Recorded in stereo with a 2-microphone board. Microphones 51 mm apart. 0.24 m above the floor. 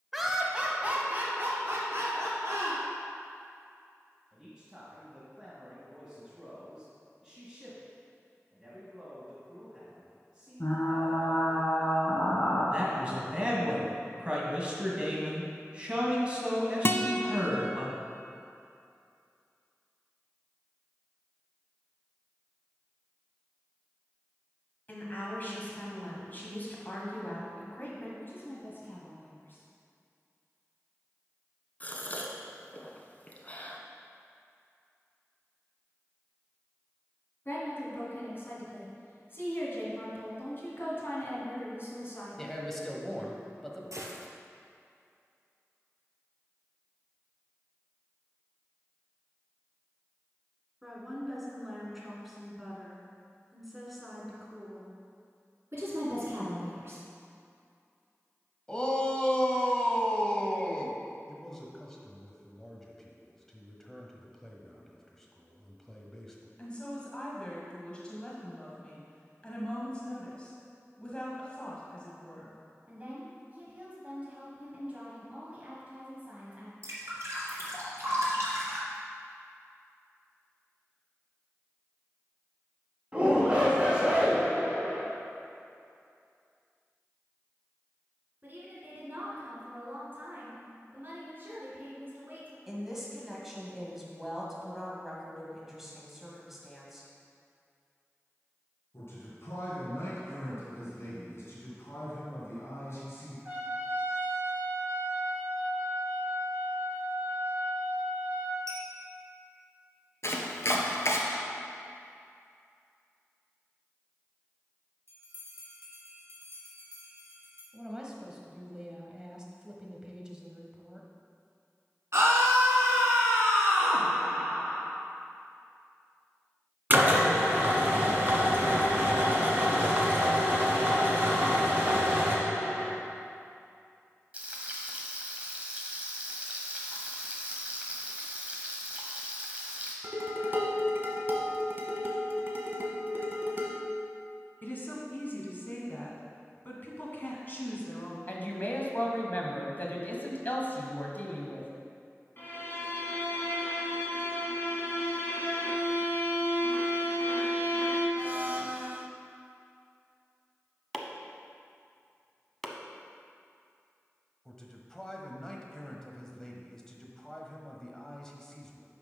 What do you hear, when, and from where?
0.1 s laughter: centre (ahead or behind), 1.1 m; by 2.8 s 55° right (ahead or behind), 3 m
4.3 s a man speaking: 5° right (ahead or behind), 1.7 m
10.6 s frying: 55° left (ahead or behind), 1.7 m
12.7 s a man speaking: 20° right (ahead or behind), 1.5 m
16.9 s a guitar: 50° left (ahead or behind), 0.5 m
24.9 s a woman speaking: 35° left (ahead or behind), 1.8 m
28.2 s a woman speaking: 45° left (ahead or behind), 1.6 m
31.8 s a gasp: 30° left (ahead or behind), 0.9 m
37.5 s a woman speaking: 45° left (ahead or behind), 2 m
42.4 s a man speaking: 5° left (ahead or behind), 1.0 m
43.9 s a gunshot: 85° right, 1.2 m
50.8 s a woman speaking: 5° right (ahead or behind), 2 m
55.7 s a woman speaking: 50° right (ahead or behind), 3 m
58.7 s a shout: 20° left (ahead or behind), 1.0 m
61.3 s a man speaking: 10° left (ahead or behind), 1.2 m
66.6 s a woman speaking: 20° left (ahead or behind), 1.7 m
72.9 s a woman speaking: 25° right (ahead or behind), 1.3 m
76.8 s dripping: 55° right (ahead or behind), 3 m
83.1 s a shout: 15° right (ahead or behind), 2.0 m
88.4 s a woman speaking: 40° right (ahead or behind), 1.9 m
92.7 s a woman speaking: 5° right (ahead or behind), 1.7 m
98.9 s a man speaking: 50° left (ahead or behind), 3 m
103.5 s a trumpet: 30° right (ahead or behind), 1.7 m
108.7 s a clink: 75° right (ahead or behind), 2.5 m
110.2 s chopping: 60° left (ahead or behind), 1.0 m
115.1 s a bell: 55° right (ahead or behind), 1.8 m
117.7 s a woman speaking: 15° right (ahead or behind), 1.0 m
122.1 s a scream: 55° right (ahead or behind), 3 m
126.9 s a drill: 35° right (ahead or behind), 1.6 m
134.3 s frying: 25° right (ahead or behind), 1.2 m
140.0 s dishes clattering: 40° right (ahead or behind), 1.2 m
144.6 s a woman speaking: 35° left (ahead or behind), 1.7 m
148.3 s a woman speaking: 35° left (ahead or behind), 1.1 m
152.4 s a violin: 45° left (ahead or behind), 1.4 m
158.2 s a blender: 35° right (ahead or behind), 0.5 m
160.9 s chopping: centre (ahead or behind), 0.8 m
164.4 s a man speaking: 15° left (ahead or behind), 0.9 m